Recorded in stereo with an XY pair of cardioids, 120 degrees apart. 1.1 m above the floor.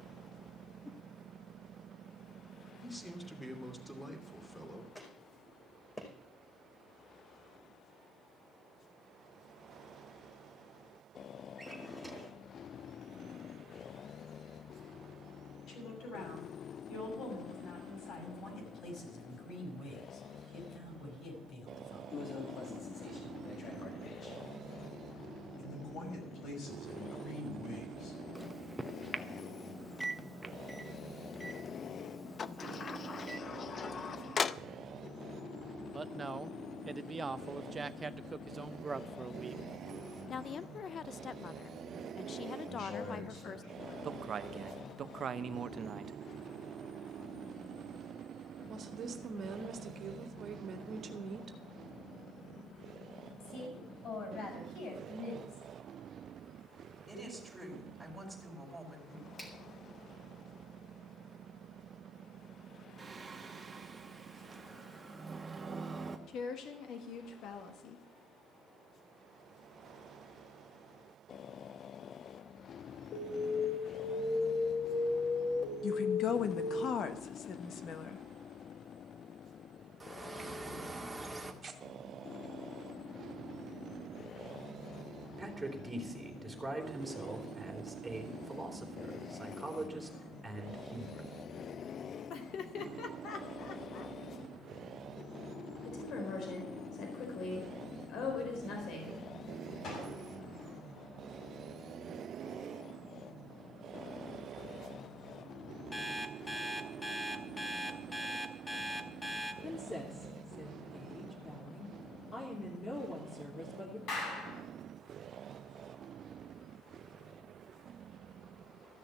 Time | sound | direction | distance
0.8 | a whoosh | 5° left | 0.9 m
2.8 | a man speaking | 10° left | 2.5 m
5.0 | footsteps | 15° left | 4.5 m
11.6 | a drawer | 5° left | 4 m
15.7 | a woman speaking | 65° left | 7 m
18.1 | a man speaking | 55° left | 5.5 m
22.1 | a man speaking | 55° left | 2 m
25.6 | a man speaking | 65° left | 6 m
28.4 | a microwave | straight ahead | 0.9 m
32.4 | a sliding door | 40° left | 0.5 m
35.9 | a man speaking | 20° right | 0.7 m
40.3 | a woman speaking | 45° left | 0.5 m
42.6 | a man speaking | 65° left | 6 m
44.0 | a man speaking | 40° right | 0.8 m
48.7 | a woman speaking | 45° right | 1.8 m
53.4 | a woman speaking | 60° left | 6.5 m
57.1 | a woman speaking | 5° left | 4.5 m
59.4 | a finger snap | 15° left | 3.5 m
63.0 | singing | 20° right | 1.5 m
66.3 | a woman speaking | 65° left | 1.8 m
73.1 | an alarm | 45° left | 4.5 m
75.8 | a woman speaking | 55° left | 1.4 m
80.0 | a bird | 10° right | 1.9 m
81.6 | tearing paper | 30° right | 2 m
85.4 | a man speaking | 10° right | 3 m
92.3 | laughter | 60° left | 2.5 m
95.8 | a woman speaking | 65° left | 4 m
99.8 | a gunshot | 65° left | 6 m
105.9 | an alarm clock | 10° left | 1.4 m
109.6 | a woman speaking | 30° left | 3 m
114.1 | a clap | 65° left | 6 m